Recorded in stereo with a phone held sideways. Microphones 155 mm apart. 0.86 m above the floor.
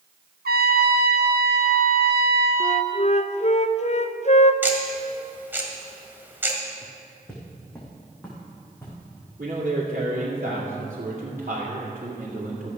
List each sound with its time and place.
0.5 s a trumpet: 85° right, 0.7 m
2.6 s a flute: 45° left (ahead or behind), 0.6 m
4.6 s ticking: 10° right (ahead or behind), 1.6 m
6.8 s footsteps: centre (ahead or behind), 3.5 m; by 9.3 s 15° left (ahead or behind), 5 m
9.4 s a man speaking: 65° right (ahead or behind), 2 m